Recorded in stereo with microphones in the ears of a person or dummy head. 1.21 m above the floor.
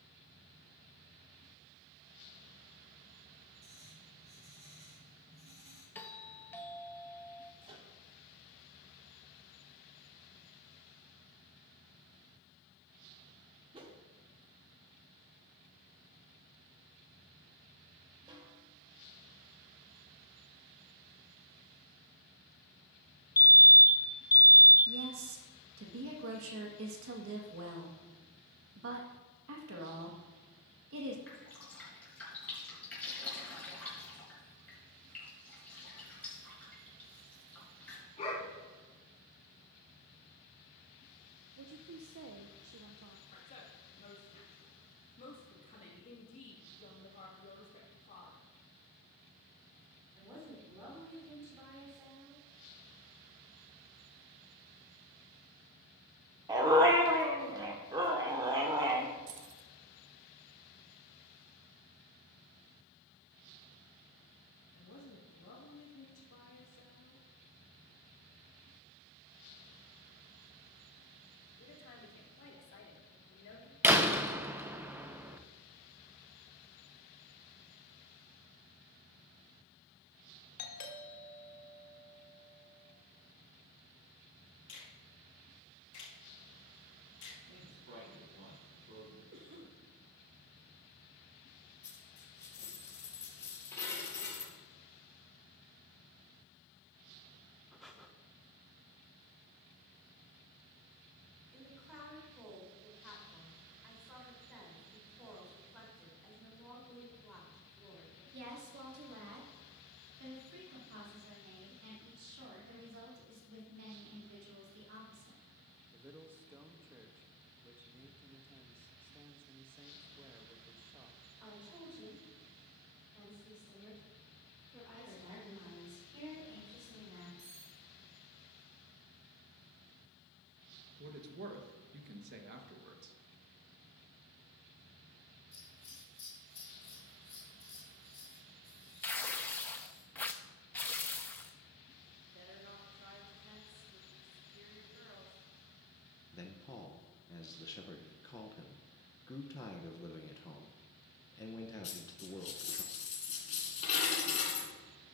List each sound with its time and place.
3.6 s writing: 25° right (ahead or behind), 1.5 m
6.0 s a doorbell: 10° left (ahead or behind), 0.6 m
7.6 s a microwave: 30° right (ahead or behind), 3 m
13.7 s a whoosh: 30° right (ahead or behind), 1.3 m
18.3 s a snare drum: 25° right (ahead or behind), 1.9 m
23.4 s a fire alarm: 15° left (ahead or behind), 1.0 m
24.9 s a woman speaking: 65° right (ahead or behind), 1.6 m
31.3 s dripping: 5° left (ahead or behind), 3.5 m
38.2 s a dog barking: 30° left (ahead or behind), 3 m
41.6 s a woman speaking: 75° right (ahead or behind), 0.6 m
43.3 s a woman speaking: 40° left (ahead or behind), 2 m
50.1 s a woman speaking: 15° right (ahead or behind), 3.5 m
56.5 s a dog barking: 25° right (ahead or behind), 1.4 m
59.3 s keys jangling: 65° right (ahead or behind), 0.8 m
64.7 s a woman speaking: 90° left, 1.8 m
71.6 s a woman speaking: 70° left (ahead or behind), 3 m
73.8 s a door slam: 10° right (ahead or behind), 0.5 m
80.6 s a doorbell: 40° left (ahead or behind), 1.2 m
84.7 s a finger snap: 60° left (ahead or behind), 2 m
87.5 s a man speaking: 65° right (ahead or behind), 3.5 m
89.3 s a cough: 50° right (ahead or behind), 1.1 m
91.8 s a dropped coin: 10° left (ahead or behind), 3.5 m
97.7 s breathing: centre (ahead or behind), 0.8 m
101.5 s a woman speaking: centre (ahead or behind), 3.5 m
108.3 s a woman speaking: 60° right (ahead or behind), 2.5 m
110.2 s a woman speaking: 70° right (ahead or behind), 3 m
115.9 s a man speaking: 5° right (ahead or behind), 0.7 m
121.4 s a woman speaking: 5° right (ahead or behind), 4.5 m
125.0 s a woman speaking: 25° right (ahead or behind), 3.5 m
127.4 s cutlery clinking: 40° right (ahead or behind), 4 m
131.0 s a man speaking: 55° right (ahead or behind), 1.2 m
135.5 s scissors: 30° left (ahead or behind), 4 m
139.0 s tearing paper: 10° left (ahead or behind), 0.5 m
142.3 s a woman speaking: 55° right (ahead or behind), 1.4 m
146.3 s a man speaking: 15° left (ahead or behind), 0.6 m
151.8 s a dropped coin: 30° left (ahead or behind), 2.5 m